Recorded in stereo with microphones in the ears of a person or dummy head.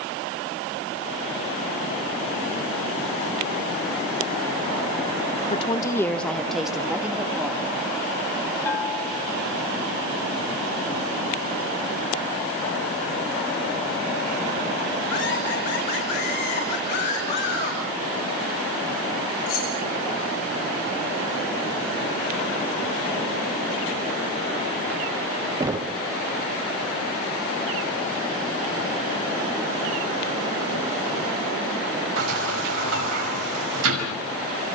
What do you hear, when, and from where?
5.5 s a woman speaking: 35° left (ahead or behind), 0.9 m; by 7.7 s 10° right (ahead or behind), 3 m
8.7 s a bell: 20° left (ahead or behind), 1.6 m
15.1 s laughter: 55° left (ahead or behind), 6 m
19.5 s keys jangling: 80° left, 8.5 m
25.6 s knocking: 25° right (ahead or behind), 0.5 m
32.2 s a sliding door: 75° right (ahead or behind), 4.5 m